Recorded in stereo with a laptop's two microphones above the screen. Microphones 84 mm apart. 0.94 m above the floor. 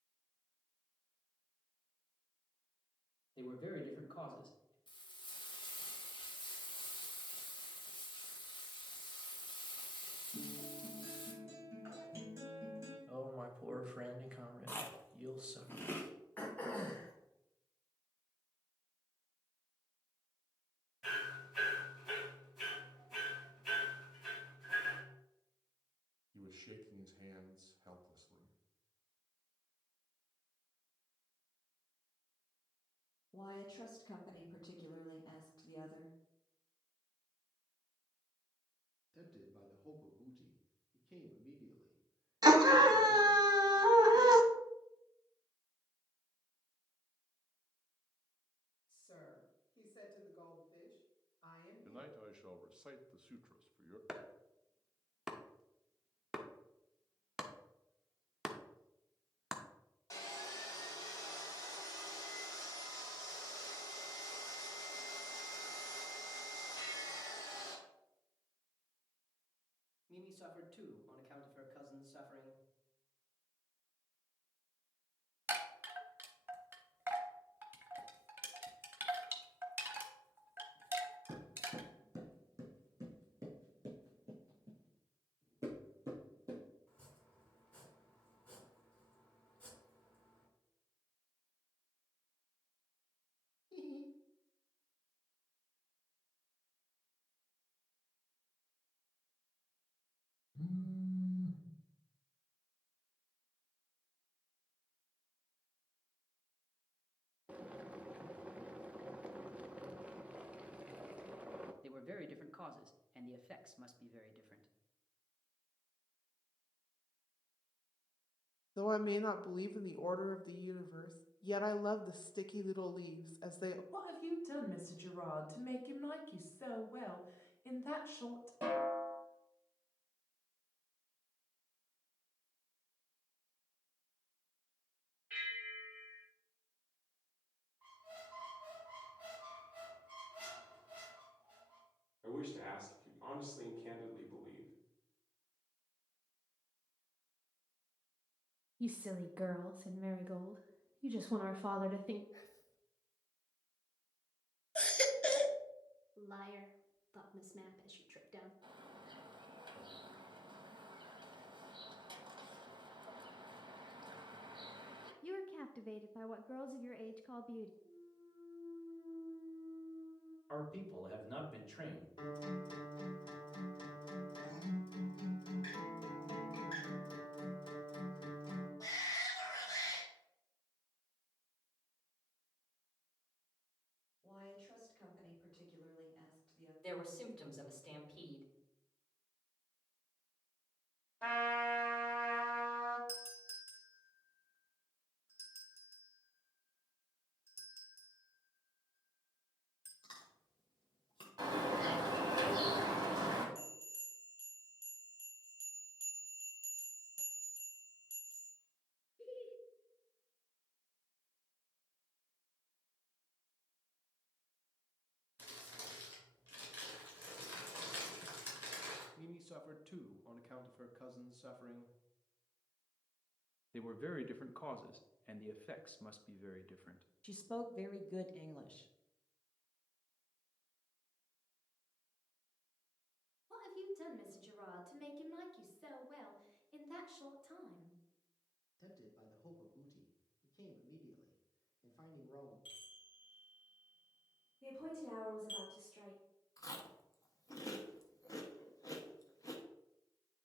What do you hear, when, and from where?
3.4 s a man speaking: 80° left, 1.7 m
4.9 s frying: 75° left (ahead or behind), 1.5 m
10.3 s a guitar: 35° right (ahead or behind), 3.5 m
13.1 s a man speaking: 10° right (ahead or behind), 0.8 m
14.7 s chewing: 25° left (ahead or behind), 0.9 m
16.4 s throat clearing: 15° left (ahead or behind), 2 m
21.0 s hammering: 5° right (ahead or behind), 3 m
26.3 s a man speaking: 50° right (ahead or behind), 1.3 m
33.3 s a woman speaking: 50° left (ahead or behind), 1.2 m
39.1 s a man speaking: centre (ahead or behind), 1.5 m
42.4 s a scream: 50° right (ahead or behind), 1.5 m
48.9 s a woman speaking: 70° left (ahead or behind), 1.9 m
51.9 s a man speaking: 10° right (ahead or behind), 0.9 m
54.1 s chopping: 5° right (ahead or behind), 0.5 m
60.1 s sawing: 40° left (ahead or behind), 2.0 m
66.8 s a bell: 60° left (ahead or behind), 1.2 m
70.1 s a man speaking: 5° right (ahead or behind), 3 m
75.5 s a chime: 20° right (ahead or behind), 0.8 m
81.3 s footsteps: 40° right (ahead or behind), 2.5 m
86.9 s chopping: 10° left (ahead or behind), 3 m
93.7 s laughter: 70° left (ahead or behind), 1.0 m
100.5 s a phone buzzing: 65° left (ahead or behind), 1.0 m
107.5 s boiling: 15° right (ahead or behind), 0.5 m
111.8 s a man speaking: 10° right (ahead or behind), 0.8 m
118.8 s a woman speaking: 60° left (ahead or behind), 0.5 m
123.9 s a woman speaking: 30° left (ahead or behind), 1.0 m
128.6 s a snare drum: 25° right (ahead or behind), 3.5 m
135.3 s a bell: 15° right (ahead or behind), 3.5 m
137.8 s a squeak: 20° right (ahead or behind), 3 m
142.2 s a man speaking: 20° right (ahead or behind), 4 m
148.8 s a woman speaking: 20° right (ahead or behind), 0.6 m
152.3 s whispering: 45° left (ahead or behind), 0.6 m
154.8 s a baby crying: 10° left (ahead or behind), 0.6 m
156.2 s a woman speaking: 15° right (ahead or behind), 0.6 m
158.6 s a bird: 65° right (ahead or behind), 0.8 m
165.2 s a woman speaking: 15° left (ahead or behind), 0.5 m
167.8 s a clunk: 45° right (ahead or behind), 2.5 m
170.5 s a man speaking: 5° right (ahead or behind), 3.5 m
172.2 s a guitar: 80° left, 2 m
178.8 s a shout: 40° left (ahead or behind), 0.9 m
184.2 s a woman speaking: 5° right (ahead or behind), 3.5 m
186.8 s a man speaking: 5° left (ahead or behind), 3 m
191.2 s a trumpet: 15° left (ahead or behind), 1.3 m
193.1 s a doorbell: 30° left (ahead or behind), 1.2 m
200.0 s chewing: 75° left (ahead or behind), 1.4 m
201.4 s a bird: 45° right (ahead or behind), 1.8 m
203.6 s a bell: 40° right (ahead or behind), 3.5 m
209.2 s laughter: 10° left (ahead or behind), 0.5 m
215.4 s crumpling: 25° right (ahead or behind), 3 m
219.2 s a man speaking: 5° right (ahead or behind), 0.7 m
223.7 s a man speaking: 15° left (ahead or behind), 0.7 m
227.2 s a woman speaking: 15° left (ahead or behind), 0.8 m
233.5 s a woman speaking: 5° right (ahead or behind), 3 m
238.8 s a man speaking: 45° left (ahead or behind), 1.4 m
242.7 s a chime: 75° left (ahead or behind), 1.6 m
244.6 s a woman speaking: 5° right (ahead or behind), 3.5 m
246.6 s chewing: 45° left (ahead or behind), 0.7 m